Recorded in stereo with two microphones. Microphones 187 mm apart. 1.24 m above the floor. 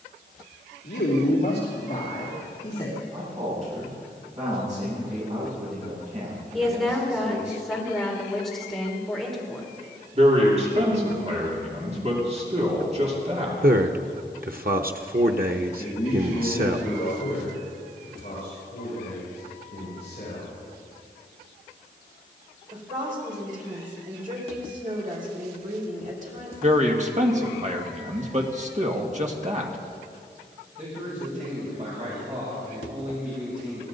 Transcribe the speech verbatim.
You must buy, he said, a halter, balancing a outputting of camp He has now against got space. some ground on which to stand for interport. Very expensive hired hands, but still just that. Third, to fast four days in the cell. Third, to fast four days in the cell. The frost was intense, and drifting snow dust made breathing at times. Very expensive hired hands, but still just that. Victor is detained by White Claw and only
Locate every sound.
0.8 s a man speaking: 65° left (ahead or behind), 2.5 m; by 3.0 s 25° left (ahead or behind), 3 m
3.1 s a man speaking: 40° right (ahead or behind), 8 m
6.5 s a woman speaking: centre (ahead or behind), 4 m
10.2 s a man speaking: 35° right (ahead or behind), 2.5 m
13.6 s a man speaking: 50° right (ahead or behind), 0.8 m
15.8 s a man speaking: 20° left (ahead or behind), 8 m
17.2 s a man speaking: 55° left (ahead or behind), 7.5 m
22.7 s a woman speaking: 45° right (ahead or behind), 5 m
26.6 s a man speaking: 40° right (ahead or behind), 1.9 m
30.8 s a man speaking: 40° right (ahead or behind), 7.5 m